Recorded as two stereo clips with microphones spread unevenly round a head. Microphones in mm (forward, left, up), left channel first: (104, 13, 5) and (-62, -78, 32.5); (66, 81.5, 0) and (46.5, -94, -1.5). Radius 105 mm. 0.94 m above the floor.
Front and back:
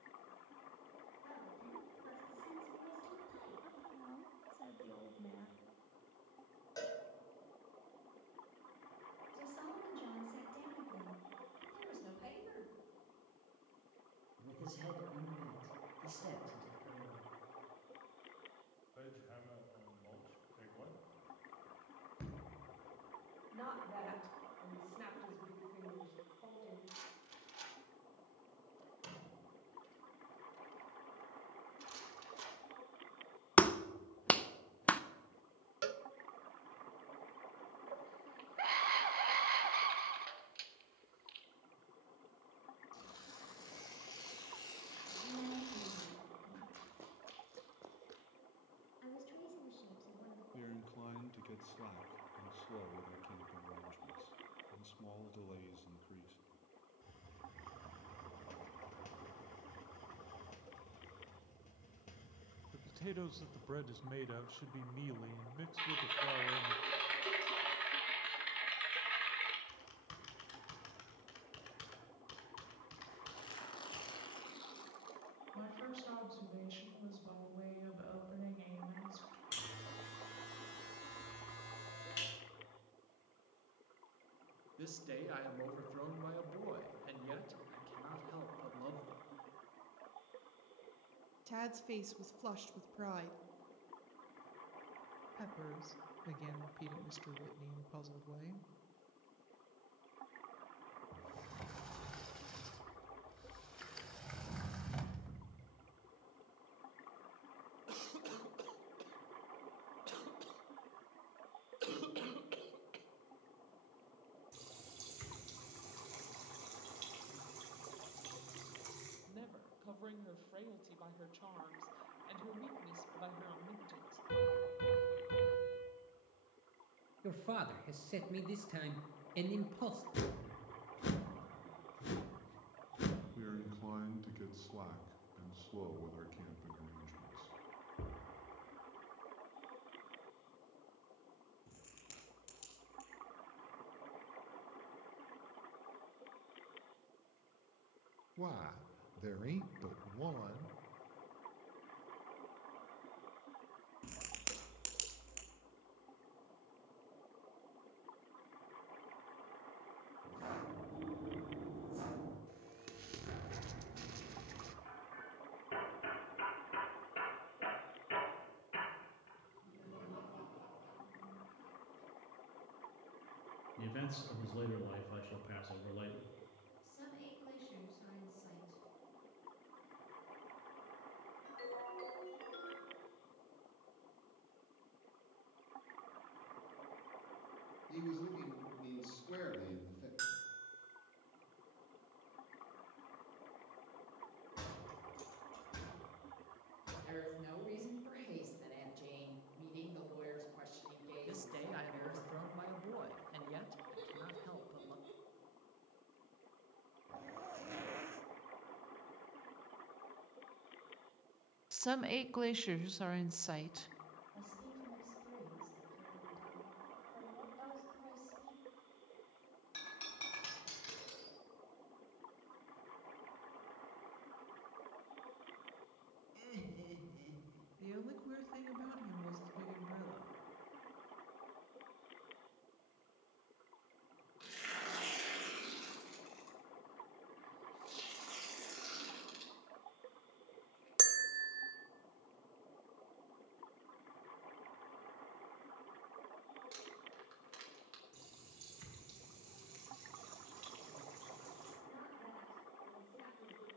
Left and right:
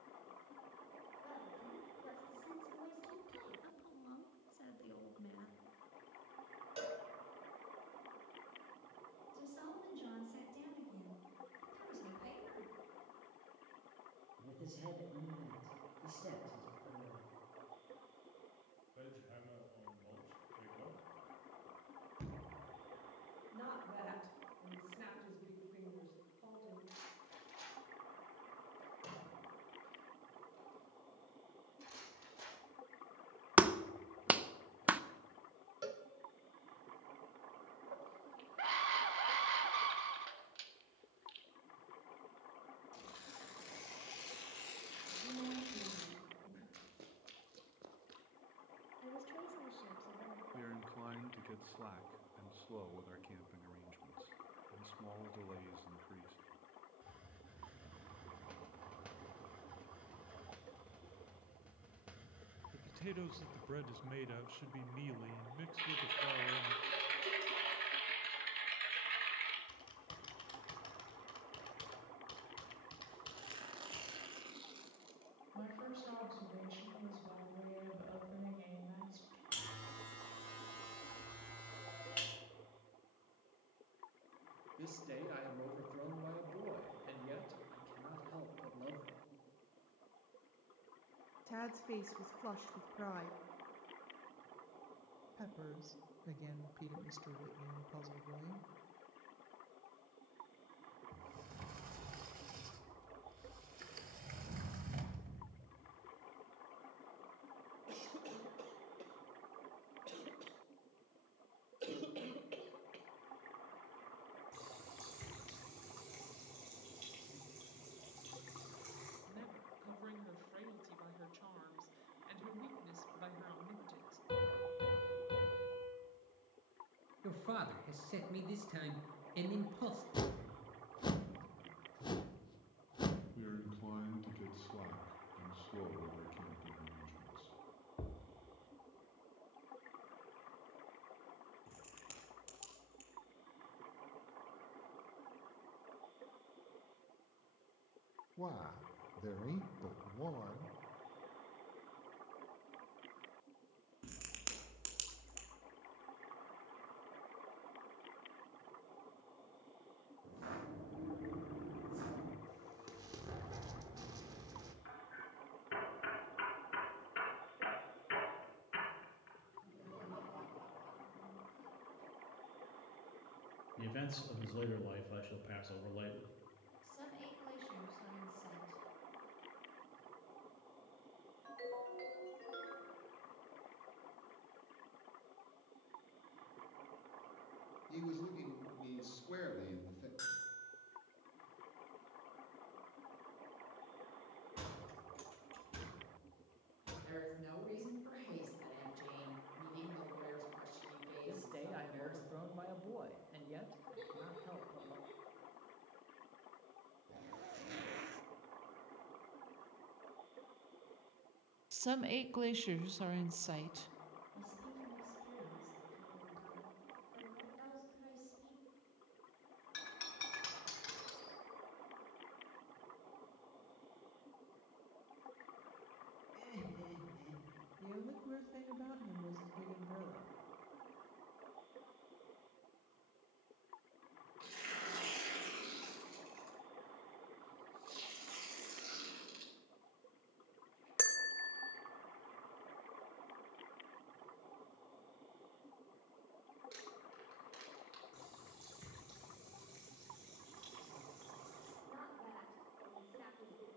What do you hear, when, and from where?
1.2 s a woman speaking: 20° left, 4.5 m
3.6 s a woman speaking: 105° left, 1.6 m
6.8 s a cowbell: 40° right, 3.5 m
9.3 s a woman speaking: 85° right, 6 m
14.4 s a man speaking: 150° right, 1.5 m
19.0 s hammering: 55° right, 3.5 m
23.5 s a woman speaking: 65° right, 5.5 m
26.9 s a rattle: 175° right, 5 m
33.6 s a clap: 25° right, 0.6 m
35.8 s a cowbell: 170° right, 0.6 m
37.9 s a scream: 110° right, 1.7 m
42.9 s tearing paper: 95° left, 1.5 m
45.1 s a woman speaking: 175° right, 3 m
46.7 s running footsteps: 75° right, 2.5 m; by 48.2 s 90° right, 1.4 m
49.0 s a woman speaking: 30° left, 2.0 m
50.5 s a man speaking: 15° right, 0.9 m
57.0 s a hiss: 15° right, 1.1 m
62.7 s a man speaking: 80° right, 0.5 m
65.8 s typing on a keyboard: 65° right, 2.5 m
69.7 s typing on a keyboard: 25° left, 2 m
73.2 s tearing paper: 35° right, 1.6 m
75.5 s a woman speaking: 145° right, 4.5 m
79.5 s a buzzer: straight ahead, 4 m
84.8 s a man speaking: 145° right, 1.6 m
91.5 s a woman speaking: 160° left, 0.8 m
95.4 s a woman speaking: 45° right, 0.8 m
101.1 s a sliding door: 60° right, 1.5 m
107.9 s a cough: 155° right, 1.2 m
114.5 s a running tap: 155° right, 3.5 m
119.3 s a woman speaking: 85° right, 1.1 m
124.3 s a piano: 20° left, 4.5 m
127.2 s a man speaking: 105° right, 0.8 m
130.1 s a whoosh: 25° left, 0.7 m
133.3 s a man speaking: 135° left, 1.2 m
138.0 s a thud: 40° left, 0.6 m
141.7 s a crack: straight ahead, 5.5 m
148.4 s a man speaking: 155° left, 0.6 m
154.0 s a crack: 105° right, 2.0 m
160.2 s footsteps: 90° right, 4 m; by 162.4 s 100° right, 2.5 m
162.5 s an explosion: 165° right, 0.7 m
164.8 s hammering: 95° left, 4 m
169.4 s laughter: 15° right, 5.5 m
173.8 s a man speaking: 55° left, 1.2 m
176.8 s a woman speaking: straight ahead, 6 m
181.4 s a ringtone: 20° right, 5 m
187.9 s a man speaking: 65° left, 2.5 m
190.2 s a bell: 160° left, 2 m
194.6 s a door slam: 40° right, 5 m
197.0 s a woman speaking: 110° right, 3 m
201.3 s a man speaking: straight behind, 1.0 m
204.0 s laughter: 160° right, 1.4 m
207.1 s a zipper: 75° right, 0.7 m
211.7 s a woman speaking: 60° right, 0.6 m
214.3 s a woman speaking: 80° right, 7 m
219.7 s breaking glass: 95° left, 3.5 m
226.3 s laughter: 175° left, 1.8 m
227.8 s a woman speaking: 170° right, 1.5 m
234.4 s tearing paper: 65° right, 5.5 m
241.0 s a bell: 160° left, 0.7 m
246.7 s crumpling: 145° right, 4 m
248.1 s a running tap: 165° right, 4.5 m
251.9 s a woman speaking: 15° right, 3 m